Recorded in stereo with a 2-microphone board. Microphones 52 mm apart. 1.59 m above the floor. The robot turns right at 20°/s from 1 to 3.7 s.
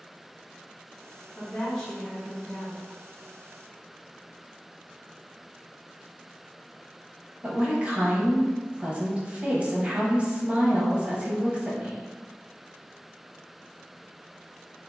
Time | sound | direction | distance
1.4 | a woman speaking | 15° left (ahead or behind) | 1.4 m
7.4 | a woman speaking | 25° right (ahead or behind) | 0.9 m